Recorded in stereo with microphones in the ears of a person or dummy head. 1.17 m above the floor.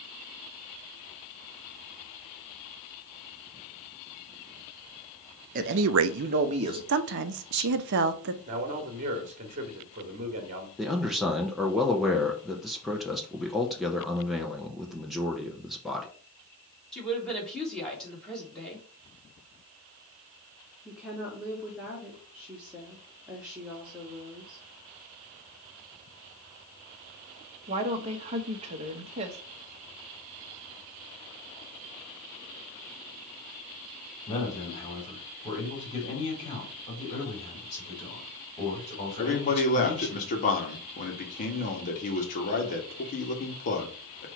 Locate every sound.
5.5 s a man speaking: 40° right (ahead or behind), 0.7 m; by 6.8 s 30° right (ahead or behind), 1.4 m
6.9 s a woman speaking: 60° right (ahead or behind), 0.7 m
8.5 s a man speaking: 40° right (ahead or behind), 1.4 m
10.8 s a man speaking: 5° left (ahead or behind), 0.7 m
16.9 s a woman speaking: 10° left (ahead or behind), 3.5 m
20.9 s a woman speaking: 5° right (ahead or behind), 1.9 m
27.7 s a woman speaking: 35° right (ahead or behind), 0.9 m
34.3 s a man speaking: 30° left (ahead or behind), 3.5 m
39.2 s a man speaking: 50° left (ahead or behind), 1.7 m